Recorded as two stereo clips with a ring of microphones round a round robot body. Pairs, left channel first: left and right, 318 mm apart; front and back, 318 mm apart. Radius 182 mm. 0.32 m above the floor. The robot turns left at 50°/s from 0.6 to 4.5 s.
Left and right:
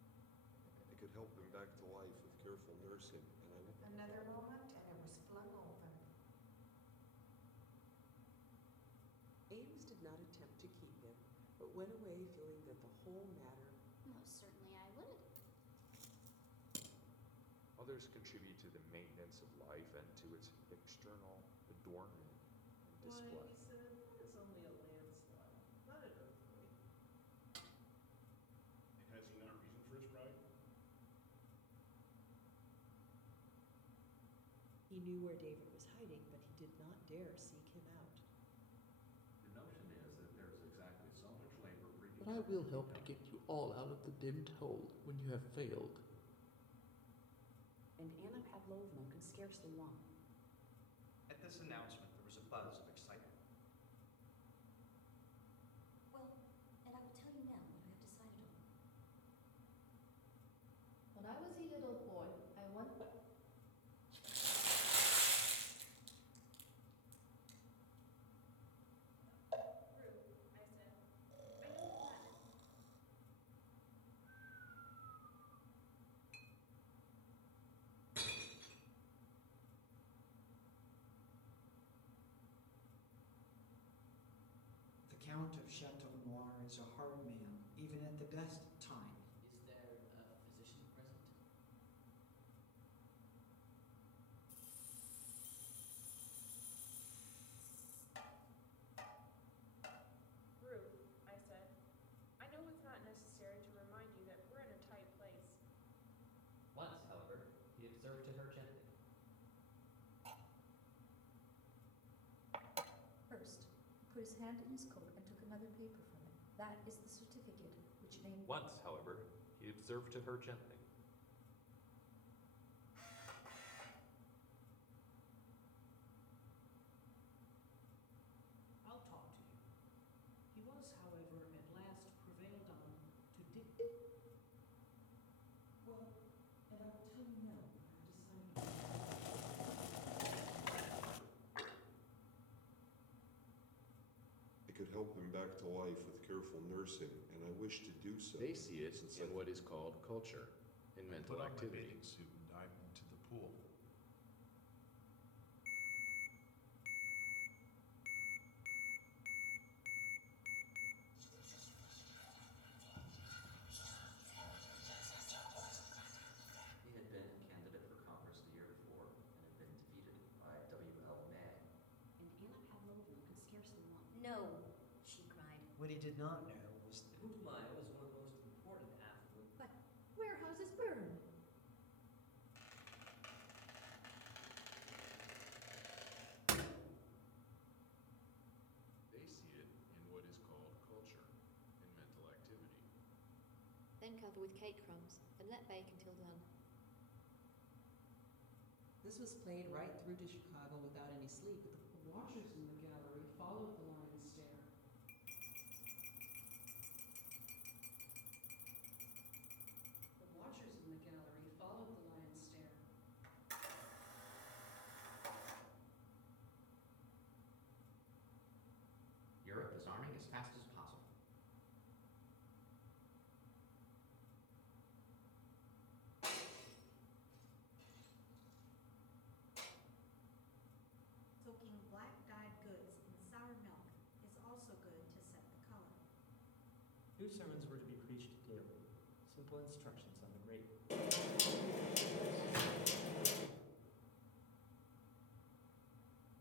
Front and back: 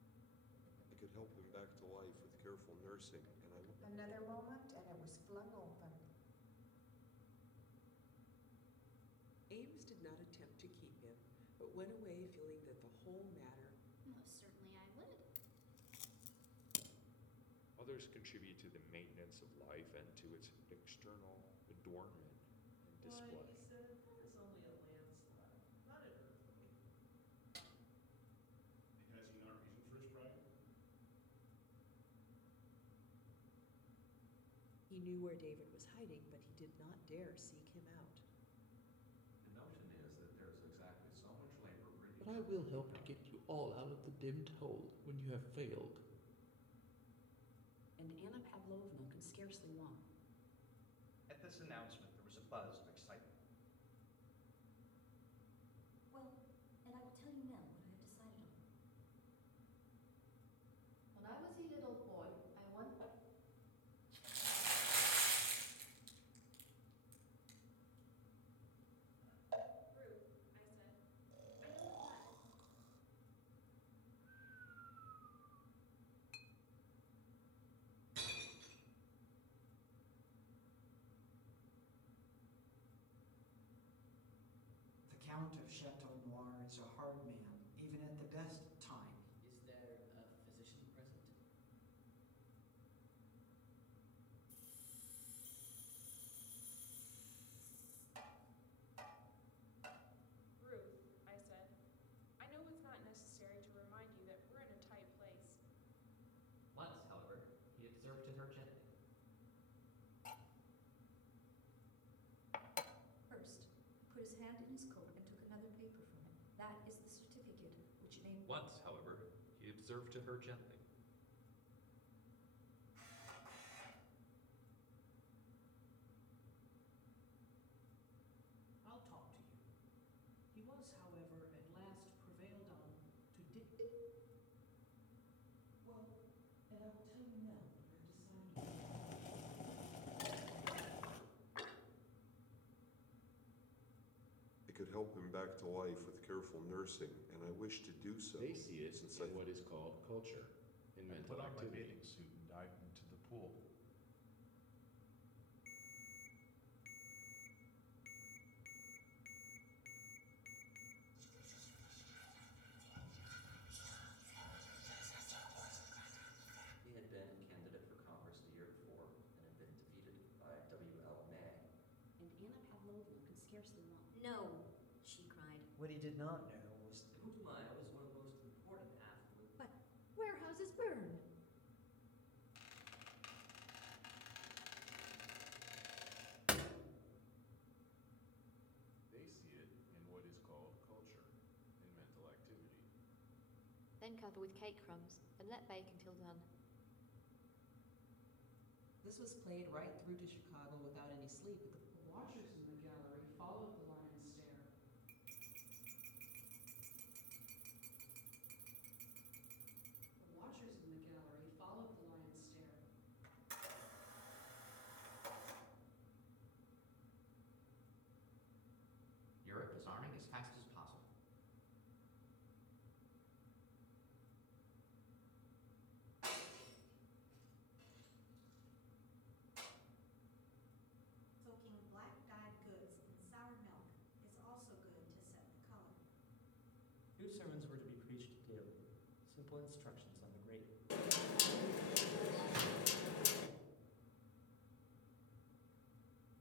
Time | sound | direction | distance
0.9 | a man speaking | 15° left | 0.8 m
3.8 | a woman speaking | 70° right | 4.5 m
9.5 | a woman speaking | 20° right | 1.1 m
14.1 | a woman speaking | 160° left | 1.4 m
15.3 | scissors | 10° right | 0.9 m
17.8 | a man speaking | 25° right | 0.9 m
23.0 | a woman speaking | 170° left | 6 m
27.6 | a snare drum | 125° right | 1.7 m
29.0 | a man speaking | 175° left | 7 m
34.9 | a woman speaking | 40° right | 1.1 m
39.4 | a man speaking | 175° left | 5.5 m
42.2 | a woman speaking | 145° left | 0.8 m
48.0 | a woman speaking | 10° right | 1.6 m
51.3 | a man speaking | 95° left | 2.5 m
56.1 | a woman speaking | 85° left | 4 m
61.1 | a woman speaking | 150° left | 3 m
63.0 | crumpling | 160° right | 3 m
69.9 | a woman speaking | 150° right | 6.5 m
71.3 | snoring | 145° right | 1.0 m
76.3 | a clink | 30° left | 0.7 m
78.2 | breaking glass | 175° right | 4 m
85.0 | a man speaking | 145° left | 3.5 m
89.4 | a man speaking | 130° right | 3.5 m
94.5 | keys jangling | 80° left | 3 m
98.2 | tapping | 140° left | 2.5 m
100.6 | a woman speaking | 5° left | 1.6 m
106.8 | a man speaking | 150° right | 2 m
110.2 | cutlery clinking | 40° right | 0.8 m
113.3 | a woman speaking | 170° right | 3 m
118.5 | a man speaking | 165° left | 1.7 m
123.0 | a camera shutter | 175° left | 6 m
128.8 | a man speaking | 90° left | 4.5 m
133.8 | a cowbell | 160° left | 2 m
135.8 | a woman speaking | 120° left | 6 m
138.6 | boiling | 70° left | 0.6 m
140.2 | crushing | 50° left | 3.5 m
144.7 | a man speaking | 70° right | 1.3 m
148.4 | a man speaking | straight behind | 1.1 m
151.1 | a man speaking | 85° left | 1.4 m
155.7 | a ringtone | 60° left | 0.6 m
161.2 | whispering | 160° left | 3 m
166.8 | a man speaking | 140° right | 6 m
172.2 | a woman speaking | 130° right | 4 m
174.1 | a woman speaking | 35° left | 1.9 m
175.8 | a man speaking | 100° left | 2.0 m
177.1 | a man speaking | 155° left | 5.5 m
179.6 | a woman speaking | 45° right | 1.0 m
182.6 | a squeak | 10° left | 1.3 m
186.5 | a door slam | 95° right | 1.6 m
189.1 | a man speaking | 100° left | 1.8 m
194.0 | a woman speaking | 80° right | 0.8 m
199.0 | a woman speaking | 150° right | 3 m
201.9 | a woman speaking | 155° left | 3.5 m
205.1 | cutlery clinking | 155° left | 1.0 m
210.2 | a woman speaking | 150° left | 7 m
213.2 | a camera shutter | 145° right | 4 m
219.4 | a man speaking | 150° right | 2.5 m
226.2 | breaking glass | 160° left | 6.5 m
231.4 | a woman speaking | 140° left | 5 m
237.2 | a man speaking | 50° left | 2.0 m
240.9 | knocking | 25° left | 1.0 m
242.5 | a gunshot | 175° left | 7.5 m